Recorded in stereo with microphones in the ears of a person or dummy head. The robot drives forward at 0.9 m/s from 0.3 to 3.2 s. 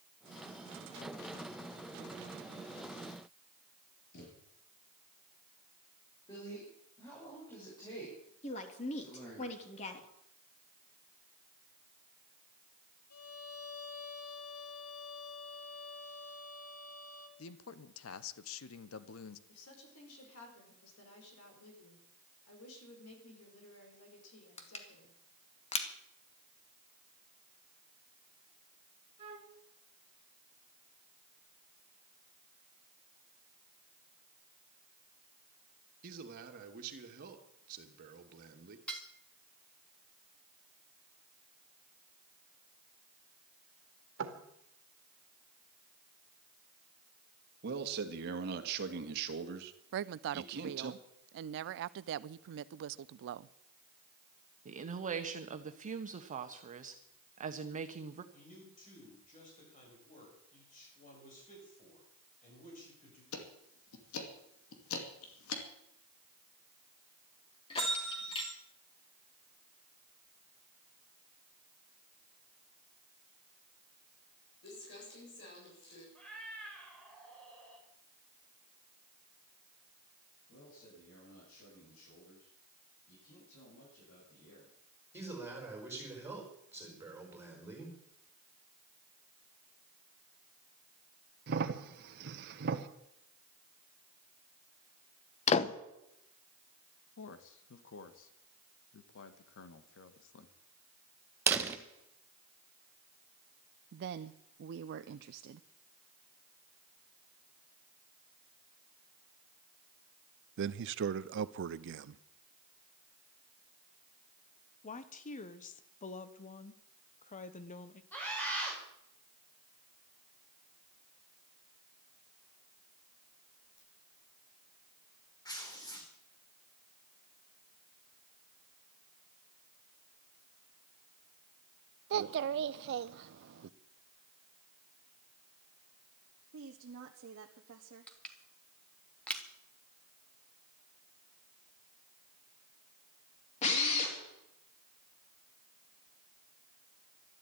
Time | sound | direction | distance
4.1 | a thud | 50° left (ahead or behind) | 6.5 m
6.3 | a woman speaking | 15° left (ahead or behind) | 6 m
8.4 | a woman speaking | 40° left (ahead or behind) | 2.5 m
13.1 | a violin | 85° left | 2 m
17.4 | a man speaking | 70° left (ahead or behind) | 1.0 m
19.5 | a woman speaking | 75° left (ahead or behind) | 5 m
24.6 | crushing | 25° left (ahead or behind) | 1.4 m
29.2 | a flute | 25° right (ahead or behind) | 2.0 m
36.0 | a man speaking | 45° right (ahead or behind) | 2 m
38.9 | dishes clattering | 10° left (ahead or behind) | 1.9 m
44.2 | knocking | 65° right (ahead or behind) | 2 m
47.6 | a man speaking | 50° right (ahead or behind) | 1.8 m
49.9 | a woman speaking | 65° right (ahead or behind) | 0.6 m
54.6 | a woman speaking | 50° right (ahead or behind) | 1.4 m
58.3 | a man speaking | 35° left (ahead or behind) | 7 m
63.3 | ticking | 75° left (ahead or behind) | 2.5 m
67.7 | a bell | 35° left (ahead or behind) | 3 m
74.6 | crumpling | 50° left (ahead or behind) | 8 m
76.2 | a cat meowing | 5° right (ahead or behind) | 4 m
80.5 | a man speaking | 70° left (ahead or behind) | 7 m
85.1 | a man speaking | 20° right (ahead or behind) | 5.5 m
91.5 | a crack | 50° right (ahead or behind) | 1.2 m
95.5 | a door slam | 35° left (ahead or behind) | 0.9 m
97.2 | a man speaking | 65° left (ahead or behind) | 1.6 m
101.5 | a door slam | 5° right (ahead or behind) | 1.0 m
103.9 | a woman speaking | 55° right (ahead or behind) | 0.6 m
110.6 | a man speaking | 65° right (ahead or behind) | 0.7 m
114.8 | a woman speaking | 35° left (ahead or behind) | 1.0 m
118.1 | a scream | 5° left (ahead or behind) | 6 m
123.8 | a ringtone | 45° left (ahead or behind) | 8.5 m
125.5 | tearing paper | 15° left (ahead or behind) | 3 m
132.1 | a child speaking | 60° right (ahead or behind) | 0.7 m
136.5 | a woman speaking | 70° right (ahead or behind) | 1.1 m
138.1 | crushing | 10° left (ahead or behind) | 1.6 m
143.6 | a drill | 40° left (ahead or behind) | 3.5 m